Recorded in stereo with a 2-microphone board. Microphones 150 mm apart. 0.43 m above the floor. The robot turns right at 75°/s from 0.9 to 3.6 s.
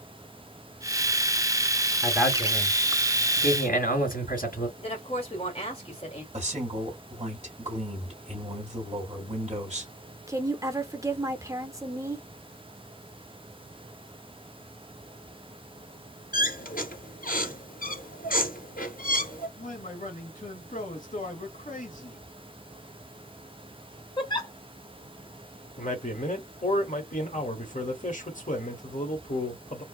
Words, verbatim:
I bowed to him. He gave me an almost imperceptible... Then of course we won't ask you, said Anne. A single light gleamed in one of the lower windows. Can you ever forgive my parents and me? Why am I running to and fro as though I were crazy? It might be a minute, or it might be an hour before the fish would swim into the little pool above.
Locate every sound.
2.0 s a man speaking: 20° right, 2 m; by 4.7 s 95° left, 2 m
4.8 s a woman speaking: 40° left (ahead or behind), 1.7 m
6.3 s a man speaking: 45° right (ahead or behind), 2 m
10.3 s a woman speaking: 20° right (ahead or behind), 0.8 m
16.3 s a squeak: 70° left (ahead or behind), 1.6 m
19.6 s a man speaking: 60° left (ahead or behind), 1.9 m
24.2 s a giggle: 30° left (ahead or behind), 1.2 m
25.8 s a man speaking: 55° left (ahead or behind), 1.3 m